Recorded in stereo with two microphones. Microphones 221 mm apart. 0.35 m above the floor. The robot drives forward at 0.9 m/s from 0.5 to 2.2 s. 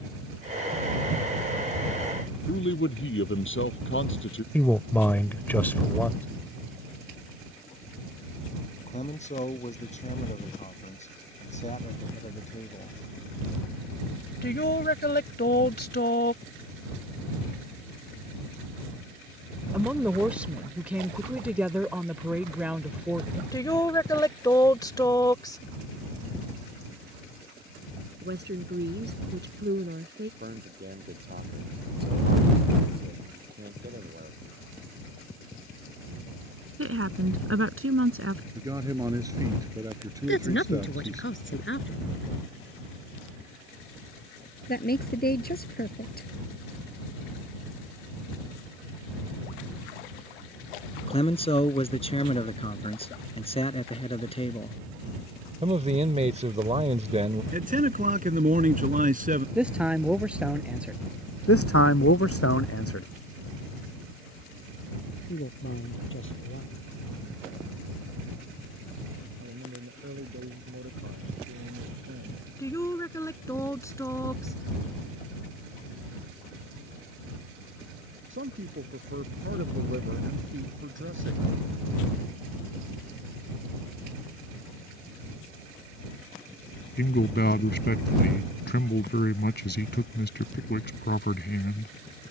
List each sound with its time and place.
2.5 s a man speaking: 60° left (ahead or behind)
4.5 s a man speaking: 10° left (ahead or behind)
8.9 s a man speaking: 30° left (ahead or behind)
14.4 s a woman speaking: 50° left (ahead or behind)
19.7 s a woman speaking: 5° right (ahead or behind)
23.5 s a woman speaking: 15° left (ahead or behind)
28.2 s a woman speaking: 50° right (ahead or behind)
30.4 s a man speaking: 45° right (ahead or behind)
36.8 s a woman speaking: 75° right (ahead or behind)
38.5 s a man speaking: 15° right (ahead or behind)
40.2 s a woman speaking: 60° left (ahead or behind)
44.7 s a woman speaking: 45° left (ahead or behind)
51.1 s a man speaking: 25° left (ahead or behind)
55.6 s a man speaking: 30° right (ahead or behind)
57.5 s a man speaking: 35° right (ahead or behind)
59.5 s a man speaking: 5° right (ahead or behind)
61.5 s a man speaking: 80° left
65.3 s a man speaking: 60° left (ahead or behind)
69.4 s a man speaking: 80° right
72.6 s a woman speaking: 15° left (ahead or behind)
78.3 s a man speaking: 60° right (ahead or behind)
87.0 s a man speaking: 50° left (ahead or behind)